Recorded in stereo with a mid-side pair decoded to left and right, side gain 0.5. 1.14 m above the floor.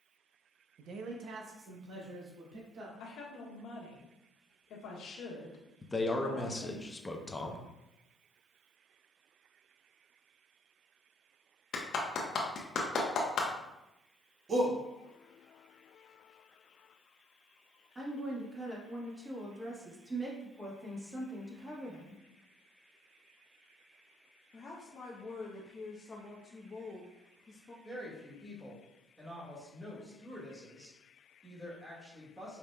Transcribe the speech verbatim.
Daily tasks and pleasures were picked up. I have no money, if I should. They are a message, spoke Tom. Oh! I'm going to cut up one or two old dresses to make the poor things something to cover them. Perhaps my word appears somewhat too bold. He spoke very few people, and almost no stewardesses, either actually bustle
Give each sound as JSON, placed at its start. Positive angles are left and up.
{"t": 0.8, "sound": "a man speaking", "azimuth_deg": -60, "distance_m": 0.6}
{"t": 3.0, "sound": "a woman speaking", "azimuth_deg": 70, "distance_m": 1.3}
{"t": 5.8, "sound": "a man speaking", "azimuth_deg": 15, "distance_m": 0.7}
{"t": 11.7, "sound": "a clap", "azimuth_deg": 55, "distance_m": 0.9}
{"t": 14.5, "sound": "a shout", "azimuth_deg": -40, "distance_m": 1.4}
{"t": 17.9, "sound": "a woman speaking", "azimuth_deg": -20, "distance_m": 1.5}
{"t": 24.5, "sound": "a woman speaking", "azimuth_deg": 30, "distance_m": 0.7}
{"t": 27.8, "sound": "a woman speaking", "azimuth_deg": -15, "distance_m": 1.6}